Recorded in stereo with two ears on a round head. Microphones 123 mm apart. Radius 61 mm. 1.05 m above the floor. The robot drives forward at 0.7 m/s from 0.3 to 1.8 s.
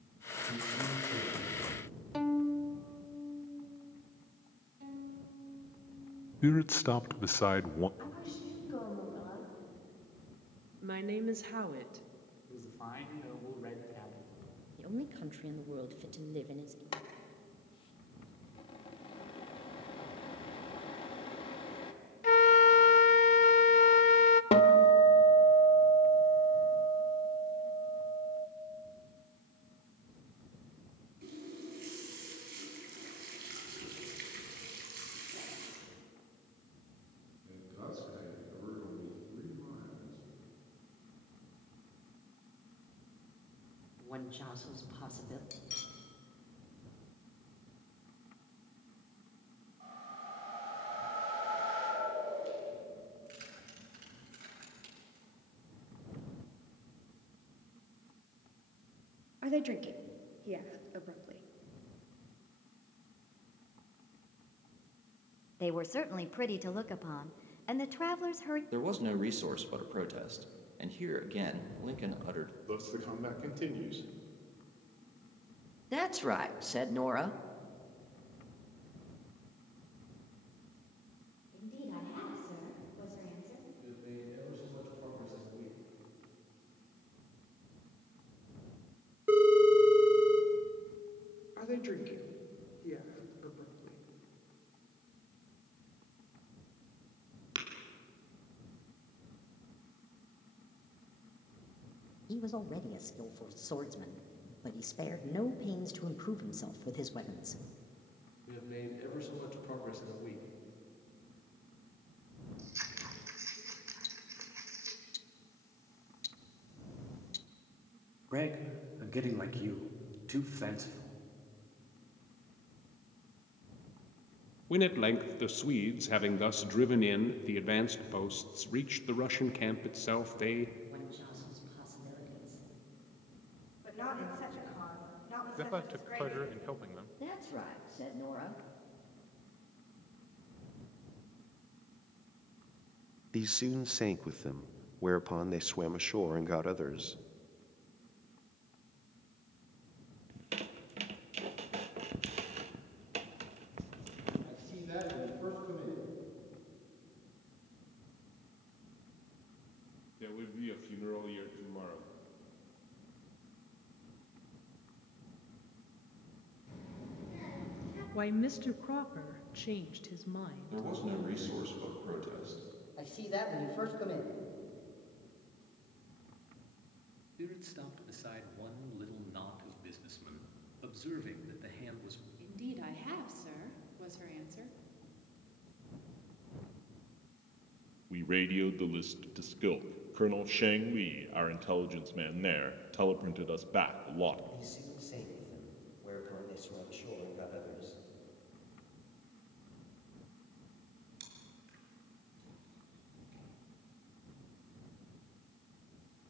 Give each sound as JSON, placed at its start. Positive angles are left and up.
{"t": 0.5, "sound": "a man speaking", "side_deg": -75, "distance_m": 5.0}
{"t": 2.1, "sound": "a violin", "side_deg": -5, "distance_m": 0.9}
{"t": 4.8, "sound": "a violin", "side_deg": -75, "distance_m": 10.0}
{"t": 6.4, "sound": "a man speaking", "side_deg": 15, "distance_m": 0.5}
{"t": 8.0, "sound": "a woman speaking", "side_deg": 30, "distance_m": 7.0}
{"t": 10.8, "sound": "a woman speaking", "side_deg": -75, "distance_m": 1.2}
{"t": 12.5, "sound": "a man speaking", "side_deg": 20, "distance_m": 3.5}
{"t": 14.8, "sound": "a woman speaking", "side_deg": -50, "distance_m": 1.3}
{"t": 16.9, "sound": "boiling", "side_deg": 40, "distance_m": 1.8}
{"t": 22.2, "sound": "a flute", "side_deg": 55, "distance_m": 0.7}
{"t": 24.5, "sound": "a guitar", "side_deg": 45, "distance_m": 1.1}
{"t": 31.2, "sound": "a running tap", "side_deg": -75, "distance_m": 5.5}
{"t": 37.5, "sound": "a man speaking", "side_deg": -30, "distance_m": 10.0}
{"t": 44.0, "sound": "a woman speaking", "side_deg": 10, "distance_m": 3.5}
{"t": 45.5, "sound": "cutlery clinking", "side_deg": 65, "distance_m": 3.0}
{"t": 49.8, "sound": "a whoosh", "side_deg": -50, "distance_m": 9.5}
{"t": 53.3, "sound": "keys jangling", "side_deg": -70, "distance_m": 9.0}
{"t": 59.4, "sound": "a woman speaking", "side_deg": -55, "distance_m": 1.6}
{"t": 65.6, "sound": "a woman speaking", "side_deg": 15, "distance_m": 0.7}
{"t": 68.7, "sound": "a man speaking", "side_deg": -50, "distance_m": 1.4}
{"t": 72.7, "sound": "a man speaking", "side_deg": -45, "distance_m": 2.5}
{"t": 75.9, "sound": "a woman speaking", "side_deg": 0, "distance_m": 1.5}
{"t": 81.5, "sound": "a woman speaking", "side_deg": 60, "distance_m": 4.5}
{"t": 83.8, "sound": "a man speaking", "side_deg": -55, "distance_m": 7.5}
{"t": 89.3, "sound": "a phone ringing", "side_deg": -15, "distance_m": 2.5}
{"t": 91.6, "sound": "a woman speaking", "side_deg": 70, "distance_m": 3.5}
{"t": 97.5, "sound": "tapping", "side_deg": -30, "distance_m": 3.0}
{"t": 102.3, "sound": "a man speaking", "side_deg": 30, "distance_m": 1.6}
{"t": 108.5, "sound": "a man speaking", "side_deg": 70, "distance_m": 3.5}
{"t": 112.6, "sound": "scissors", "side_deg": -20, "distance_m": 2.5}
{"t": 114.0, "sound": "ticking", "side_deg": 20, "distance_m": 0.6}
{"t": 118.3, "sound": "a man speaking", "side_deg": -20, "distance_m": 2.0}
{"t": 124.7, "sound": "a man speaking", "side_deg": 50, "distance_m": 0.9}
{"t": 130.8, "sound": "a woman speaking", "side_deg": -85, "distance_m": 7.5}
{"t": 133.8, "sound": "a woman speaking", "side_deg": 45, "distance_m": 8.0}
{"t": 135.6, "sound": "a man speaking", "side_deg": -10, "distance_m": 0.8}
{"t": 137.2, "sound": "a woman speaking", "side_deg": 50, "distance_m": 1.7}
{"t": 143.3, "sound": "a man speaking", "side_deg": -5, "distance_m": 0.5}
{"t": 150.3, "sound": "a squeak", "side_deg": -50, "distance_m": 0.7}
{"t": 154.5, "sound": "a man speaking", "side_deg": -60, "distance_m": 7.5}
{"t": 160.2, "sound": "a man speaking", "side_deg": 45, "distance_m": 1.4}
{"t": 166.7, "sound": "a child speaking", "side_deg": 55, "distance_m": 9.0}
{"t": 168.1, "sound": "a woman speaking", "side_deg": 75, "distance_m": 0.9}
{"t": 170.7, "sound": "a man speaking", "side_deg": -55, "distance_m": 7.0}
{"t": 173.0, "sound": "a man speaking", "side_deg": 35, "distance_m": 4.5}
{"t": 177.4, "sound": "a man speaking", "side_deg": -75, "distance_m": 2.5}
{"t": 182.4, "sound": "a woman speaking", "side_deg": -70, "distance_m": 2.5}
{"t": 188.1, "sound": "a man speaking", "side_deg": -50, "distance_m": 0.9}
{"t": 194.5, "sound": "a man speaking", "side_deg": 45, "distance_m": 5.5}
{"t": 201.2, "sound": "chewing", "side_deg": -80, "distance_m": 5.0}